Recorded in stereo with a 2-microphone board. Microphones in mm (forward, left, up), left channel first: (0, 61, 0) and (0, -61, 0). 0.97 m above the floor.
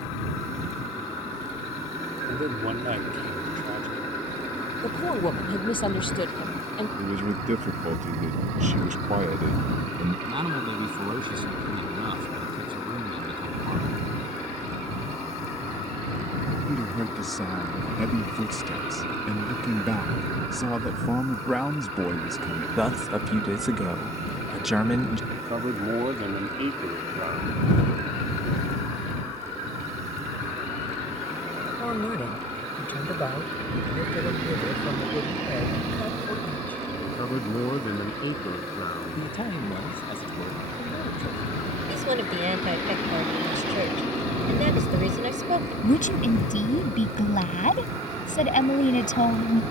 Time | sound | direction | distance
2.3 | a man speaking | 85° right | ?
4.8 | a woman speaking | 40° left (ahead or behind) | ?
7.0 | a man speaking | 70° right (ahead or behind) | ?
10.2 | a man speaking | 40° right (ahead or behind) | ?
16.7 | a man speaking | centre (ahead or behind) | ?
22.8 | a man speaking | 5° right (ahead or behind) | ?
25.3 | a man speaking | 50° right (ahead or behind) | ?
31.7 | a woman speaking | 15° left (ahead or behind) | ?
37.0 | a man speaking | 35° left (ahead or behind) | ?
39.1 | a man speaking | 45° left (ahead or behind) | ?
41.9 | a woman speaking | 75° right (ahead or behind) | ?
45.8 | a woman speaking | 85° left | ?